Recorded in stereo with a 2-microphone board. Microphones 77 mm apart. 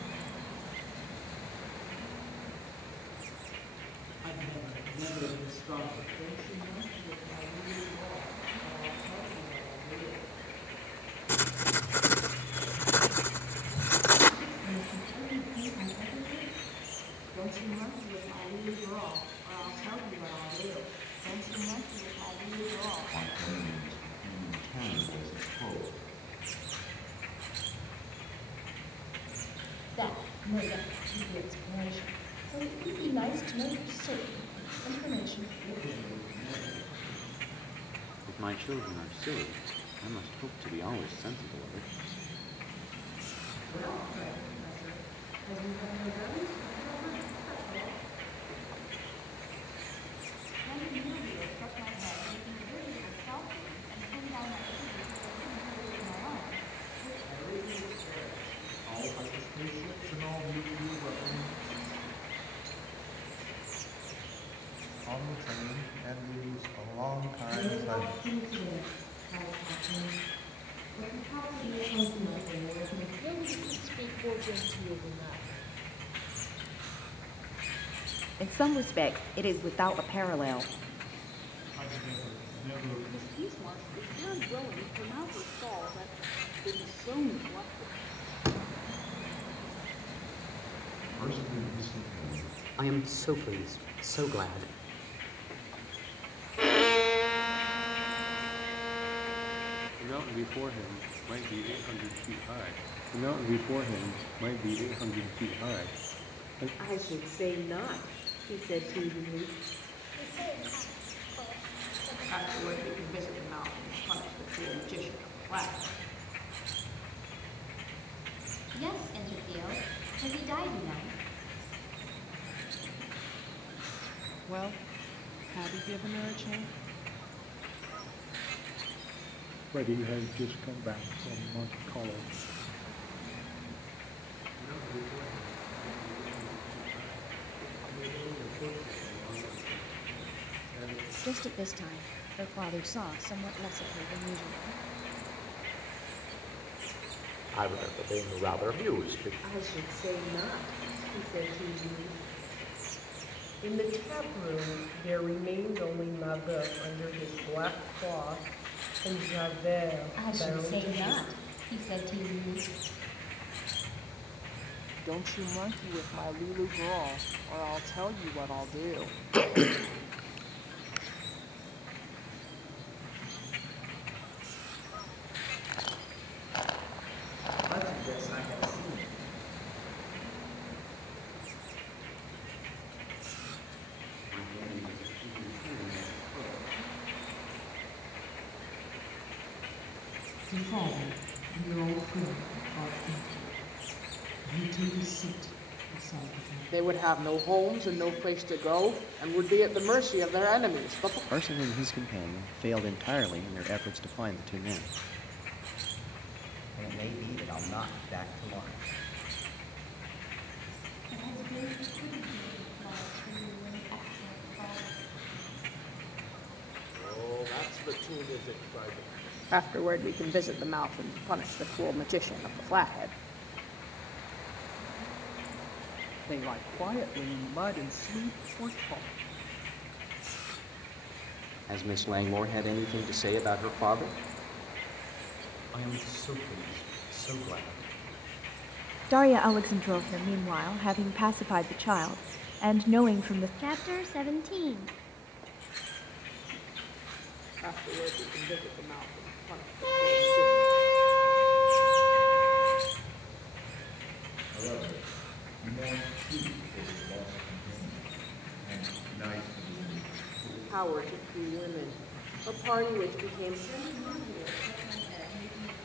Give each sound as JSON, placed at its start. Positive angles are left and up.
{"t": 4.2, "sound": "a man speaking", "side_deg": -60, "distance_m": 6.0}
{"t": 6.2, "sound": "a woman speaking", "side_deg": 20, "distance_m": 7.5}
{"t": 11.3, "sound": "writing", "side_deg": 30, "distance_m": 0.6}
{"t": 14.4, "sound": "a woman speaking", "side_deg": 5, "distance_m": 5.0}
{"t": 17.3, "sound": "a woman speaking", "side_deg": -35, "distance_m": 6.0}
{"t": 21.2, "sound": "a woman speaking", "side_deg": -40, "distance_m": 4.5}
{"t": 23.1, "sound": "a man speaking", "side_deg": 70, "distance_m": 5.0}
{"t": 30.0, "sound": "a woman speaking", "side_deg": 60, "distance_m": 4.0}
{"t": 35.6, "sound": "a man speaking", "side_deg": 45, "distance_m": 7.5}
{"t": 38.3, "sound": "a man speaking", "side_deg": -15, "distance_m": 1.7}
{"t": 43.7, "sound": "a woman speaking", "side_deg": 40, "distance_m": 10.0}
{"t": 50.6, "sound": "a woman speaking", "side_deg": 20, "distance_m": 6.0}
{"t": 57.3, "sound": "a man speaking", "side_deg": 50, "distance_m": 6.0}
{"t": 58.9, "sound": "a man speaking", "side_deg": -40, "distance_m": 6.5}
{"t": 65.1, "sound": "a man speaking", "side_deg": -45, "distance_m": 3.5}
{"t": 67.5, "sound": "a woman speaking", "side_deg": 70, "distance_m": 7.0}
{"t": 73.2, "sound": "a woman speaking", "side_deg": -70, "distance_m": 2.5}
{"t": 78.4, "sound": "a woman speaking", "side_deg": 20, "distance_m": 1.0}
{"t": 81.8, "sound": "a man speaking", "side_deg": -25, "distance_m": 4.5}
{"t": 83.1, "sound": "a woman speaking", "side_deg": 5, "distance_m": 1.5}
{"t": 88.5, "sound": "a door slam", "side_deg": -35, "distance_m": 1.5}
{"t": 91.2, "sound": "a man speaking", "side_deg": 20, "distance_m": 7.0}
{"t": 92.8, "sound": "a man speaking", "side_deg": -45, "distance_m": 1.6}
{"t": 96.6, "sound": "a violin", "side_deg": 10, "distance_m": 0.7}
{"t": 100.0, "sound": "a man speaking", "side_deg": -15, "distance_m": 1.5}
{"t": 103.1, "sound": "a man speaking", "side_deg": -30, "distance_m": 1.2}
{"t": 106.8, "sound": "a woman speaking", "side_deg": 35, "distance_m": 1.9}
{"t": 110.2, "sound": "a woman speaking", "side_deg": 70, "distance_m": 2.5}
{"t": 112.3, "sound": "a woman speaking", "side_deg": 0, "distance_m": 6.0}
{"t": 118.7, "sound": "a woman speaking", "side_deg": -15, "distance_m": 5.0}
{"t": 124.5, "sound": "a woman speaking", "side_deg": 5, "distance_m": 1.1}
{"t": 129.7, "sound": "a man speaking", "side_deg": -20, "distance_m": 1.2}
{"t": 134.6, "sound": "a man speaking", "side_deg": -30, "distance_m": 9.0}
{"t": 141.2, "sound": "a woman speaking", "side_deg": -10, "distance_m": 1.0}
{"t": 147.5, "sound": "a man speaking", "side_deg": -25, "distance_m": 1.8}
{"t": 149.4, "sound": "a woman speaking", "side_deg": -50, "distance_m": 2.5}
{"t": 153.6, "sound": "a woman speaking", "side_deg": 15, "distance_m": 3.5}
{"t": 160.2, "sound": "a woman speaking", "side_deg": 80, "distance_m": 3.5}
{"t": 165.1, "sound": "a woman speaking", "side_deg": -45, "distance_m": 0.7}
{"t": 169.3, "sound": "throat clearing", "side_deg": 15, "distance_m": 1.3}
{"t": 175.6, "sound": "a crack", "side_deg": 80, "distance_m": 2.0}
{"t": 177.7, "sound": "a woman speaking", "side_deg": -40, "distance_m": 8.0}
{"t": 184.3, "sound": "a man speaking", "side_deg": -45, "distance_m": 9.5}
{"t": 190.5, "sound": "a woman speaking", "side_deg": 50, "distance_m": 5.0}
{"t": 196.7, "sound": "a woman speaking", "side_deg": -60, "distance_m": 1.1}
{"t": 201.3, "sound": "a man speaking", "side_deg": -15, "distance_m": 0.7}
{"t": 206.8, "sound": "a man speaking", "side_deg": 35, "distance_m": 3.0}
{"t": 211.1, "sound": "a woman speaking", "side_deg": 80, "distance_m": 6.0}
{"t": 217.0, "sound": "a man speaking", "side_deg": 65, "distance_m": 1.6}
{"t": 219.5, "sound": "a woman speaking", "side_deg": -45, "distance_m": 0.8}
{"t": 226.3, "sound": "a woman speaking", "side_deg": 30, "distance_m": 1.0}
{"t": 231.7, "sound": "a man speaking", "side_deg": -60, "distance_m": 1.1}
{"t": 235.7, "sound": "a man speaking", "side_deg": 60, "distance_m": 3.0}
{"t": 239.1, "sound": "a woman speaking", "side_deg": -20, "distance_m": 0.7}
{"t": 243.6, "sound": "a woman speaking", "side_deg": -15, "distance_m": 0.9}
{"t": 247.6, "sound": "a woman speaking", "side_deg": 20, "distance_m": 1.4}
{"t": 249.8, "sound": "a trumpet", "side_deg": 55, "distance_m": 5.0}
{"t": 254.5, "sound": "a man speaking", "side_deg": -5, "distance_m": 9.0}
{"t": 260.7, "sound": "a woman speaking", "side_deg": -40, "distance_m": 2.0}
{"t": 263.7, "sound": "a woman speaking", "side_deg": -15, "distance_m": 7.5}